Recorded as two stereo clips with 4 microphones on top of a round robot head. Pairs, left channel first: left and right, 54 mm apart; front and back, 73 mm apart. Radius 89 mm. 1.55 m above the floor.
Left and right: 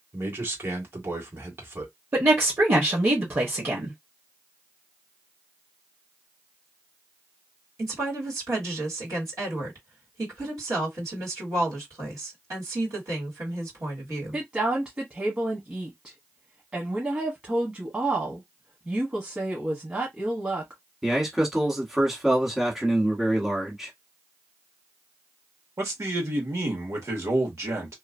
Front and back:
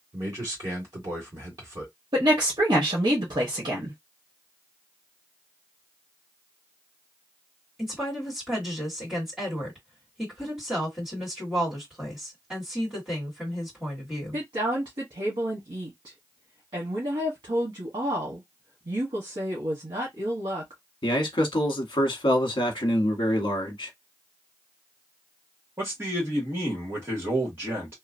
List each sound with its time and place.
0.1 s a man speaking: 135° right, 1.7 m
2.1 s a woman speaking: 140° right, 1.0 m
7.8 s a woman speaking: 95° right, 2 m
14.3 s a woman speaking: 155° right, 1.0 m
21.0 s a man speaking: 5° right, 1.0 m
25.8 s a man speaking: 120° right, 1.5 m